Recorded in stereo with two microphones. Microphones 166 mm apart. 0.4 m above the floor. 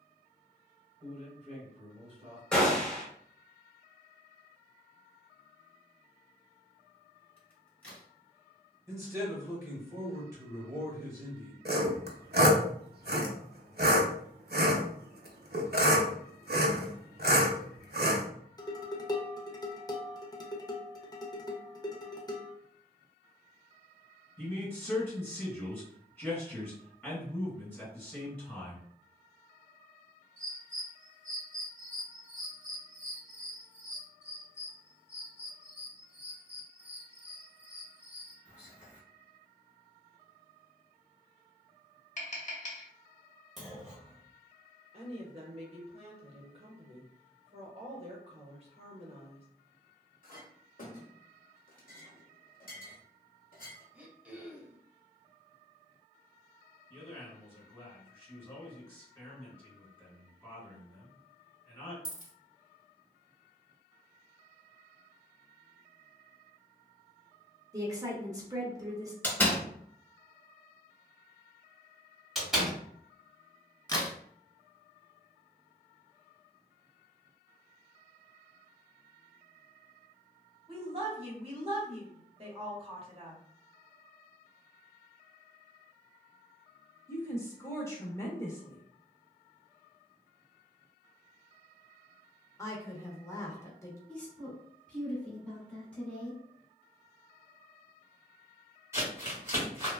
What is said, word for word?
Food and drink for most often. Instead of looking forward to reward his Indians, he made certain sigils, gestures, and movements at the same time. Any of them may be planted in company, for all their colors harmonize. The other animals are glad, for she was always experimenting with them and bothering them, and I... The excitement spread through this... We love you, we love you, they all caught it up. You can score tremendously. I could have laughed at the... You spoke beautifully about that today.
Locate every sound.
1.0 s a man speaking: 40° right (ahead or behind), 1.5 m
2.5 s a gunshot: 5° left (ahead or behind), 0.8 m
7.4 s a crack: 10° left (ahead or behind), 1.8 m
8.9 s a man speaking: 15° right (ahead or behind), 1.4 m
11.7 s sawing: 75° right (ahead or behind), 0.5 m
18.6 s dishes clattering: 25° left (ahead or behind), 0.5 m
24.4 s a man speaking: 15° left (ahead or behind), 1.9 m
30.4 s a bird: 20° right (ahead or behind), 1.4 m
34.2 s a bird: 15° left (ahead or behind), 0.8 m
38.5 s whispering: 10° right (ahead or behind), 1.4 m
42.2 s tapping: 45° left (ahead or behind), 0.7 m
43.6 s a clunk: centre (ahead or behind), 1.1 m
44.9 s a woman speaking: 35° right (ahead or behind), 0.9 m
50.2 s a clink: 55° left (ahead or behind), 0.9 m
53.9 s throat clearing: 5° right (ahead or behind), 1.8 m
56.9 s a man speaking: 15° left (ahead or behind), 1.9 m
62.0 s a dropped coin: 55° right (ahead or behind), 0.9 m
67.7 s a woman speaking: 20° right (ahead or behind), 0.8 m
69.2 s a door slam: 10° left (ahead or behind), 1.0 m
72.3 s a door slam: centre (ahead or behind), 1.4 m
73.9 s a crack: 25° left (ahead or behind), 0.6 m
80.7 s a woman speaking: 35° right (ahead or behind), 1.3 m
87.1 s a woman speaking: 20° left (ahead or behind), 0.8 m
92.6 s a woman speaking: 20° left (ahead or behind), 0.8 m
94.1 s a woman speaking: 5° left (ahead or behind), 1.4 m
98.9 s crumpling: 15° right (ahead or behind), 1.7 m